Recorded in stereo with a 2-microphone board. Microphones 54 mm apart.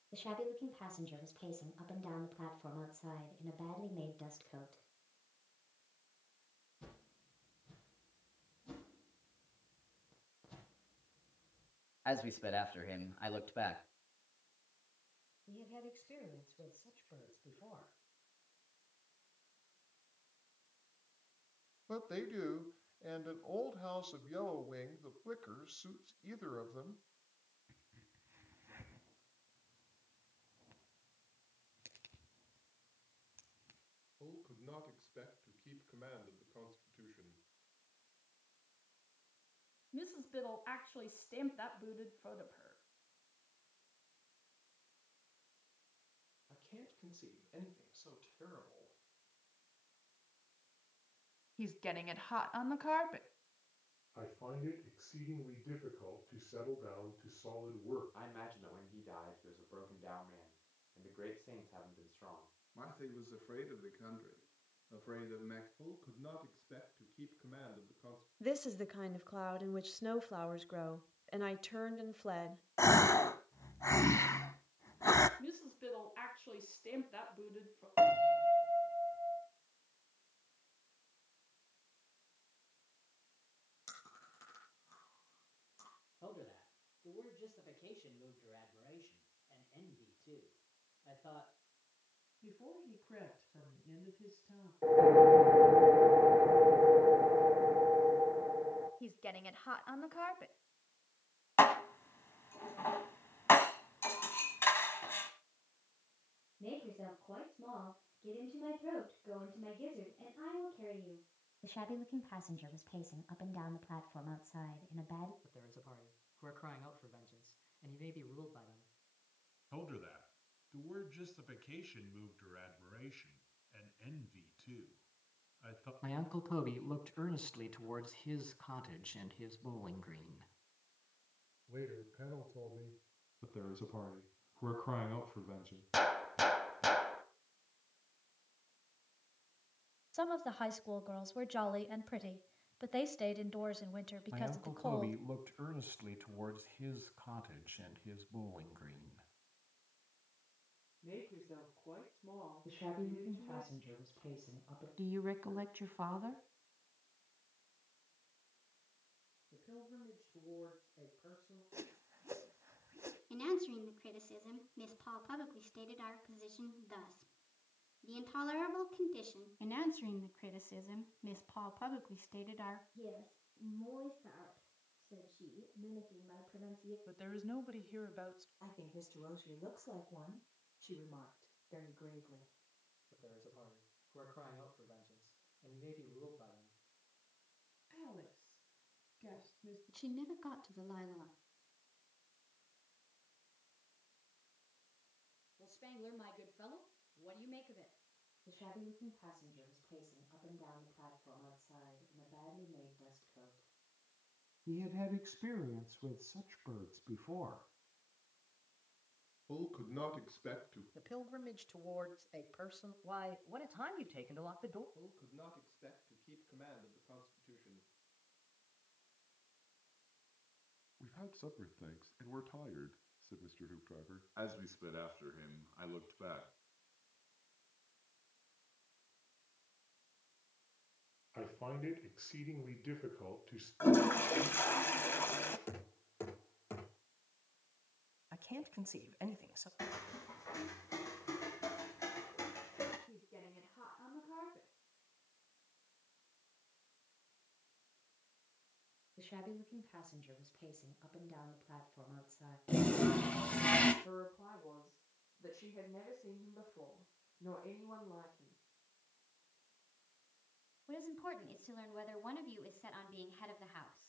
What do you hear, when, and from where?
0.1 s a woman speaking: 15° left (ahead or behind), 6.5 m
6.8 s a whoosh: 20° left (ahead or behind), 8 m
12.1 s a man speaking: 40° left (ahead or behind), 1.5 m
15.5 s a woman speaking: 40° left (ahead or behind), 5.5 m
21.9 s a man speaking: 5° right (ahead or behind), 1.5 m
27.7 s a crack: 50° right (ahead or behind), 2 m
34.2 s a man speaking: 15° right (ahead or behind), 5 m
39.9 s a woman speaking: 35° left (ahead or behind), 1.4 m
46.5 s a woman speaking: 25° left (ahead or behind), 7 m
51.6 s a woman speaking: 15° left (ahead or behind), 1.3 m
54.1 s a man speaking: 70° left (ahead or behind), 7.5 m
58.1 s a man speaking: 30° left (ahead or behind), 8 m
62.8 s a man speaking: 45° left (ahead or behind), 4.5 m
65.8 s a man speaking: 10° left (ahead or behind), 3.5 m
68.4 s a woman speaking: 5° right (ahead or behind), 0.9 m
72.8 s a gasp: 70° left (ahead or behind), 0.6 m
75.4 s a woman speaking: 25° left (ahead or behind), 5 m
78.0 s a piano: 45° right (ahead or behind), 1.8 m
83.9 s chewing: 75° left (ahead or behind), 7 m
86.2 s a man speaking: 75° left (ahead or behind), 8 m
92.4 s a woman speaking: 30° left (ahead or behind), 4.5 m
94.8 s a whoosh: 40° right (ahead or behind), 1.5 m
99.0 s a woman speaking: 25° left (ahead or behind), 1.1 m
101.6 s dishes clattering: 45° left (ahead or behind), 1.5 m
106.6 s a woman speaking: 35° left (ahead or behind), 8.5 m
111.6 s a woman speaking: 50° left (ahead or behind), 1.5 m
115.4 s a man speaking: 30° left (ahead or behind), 3 m
119.7 s a man speaking: centre (ahead or behind), 3 m
126.0 s a man speaking: 20° left (ahead or behind), 2.5 m
131.7 s a man speaking: 65° right (ahead or behind), 4 m
133.4 s a man speaking: 20° left (ahead or behind), 2.5 m
135.9 s a gunshot: centre (ahead or behind), 1.2 m
140.1 s a woman speaking: centre (ahead or behind), 1.5 m
144.3 s a man speaking: 40° right (ahead or behind), 2.0 m
151.0 s a woman speaking: 50° left (ahead or behind), 7.5 m
152.7 s a woman speaking: 20° left (ahead or behind), 6 m
155.0 s a woman speaking: 40° right (ahead or behind), 2 m
159.5 s a woman speaking: 75° left (ahead or behind), 5.5 m
161.7 s a whoosh: 60° right (ahead or behind), 0.7 m
163.3 s a woman speaking: 20° left (ahead or behind), 3.5 m
169.6 s a woman speaking: 40° left (ahead or behind), 1.8 m
172.9 s a woman speaking: 5° left (ahead or behind), 4 m
177.1 s a woman speaking: 5° right (ahead or behind), 1.6 m
178.6 s a woman speaking: 80° left, 8.5 m
183.1 s a man speaking: 60° left (ahead or behind), 8 m
187.9 s a woman speaking: 30° left (ahead or behind), 4.5 m
189.9 s a woman speaking: centre (ahead or behind), 2.5 m
195.6 s a woman speaking: 65° left (ahead or behind), 4.5 m
198.5 s a woman speaking: 85° left, 9 m
204.7 s a woman speaking: 55° right (ahead or behind), 1.8 m
209.5 s a man speaking: 20° left (ahead or behind), 5 m
210.9 s a woman speaking: centre (ahead or behind), 1.5 m
213.0 s a man speaking: 30° right (ahead or behind), 1.2 m
214.9 s a man speaking: 25° left (ahead or behind), 5.5 m
221.0 s a man speaking: 30° left (ahead or behind), 1.4 m
224.4 s a man speaking: 65° right (ahead or behind), 3 m
231.3 s a man speaking: 20° left (ahead or behind), 5.5 m
233.8 s a toilet flushing: 45° left (ahead or behind), 1.2 m
235.7 s knocking: 50° left (ahead or behind), 7.5 m
238.3 s a woman speaking: 50° right (ahead or behind), 1.4 m
239.8 s footsteps: 85° left, 4 m; by 243.0 s 60° left (ahead or behind), 3.5 m
243.1 s a woman speaking: 60° left (ahead or behind), 5.5 m
249.2 s a woman speaking: 15° left (ahead or behind), 5.5 m
252.7 s a toilet flushing: 25° left (ahead or behind), 1.8 m
254.0 s a woman speaking: 85° left, 9.5 m
260.9 s a woman speaking: 35° left (ahead or behind), 2.5 m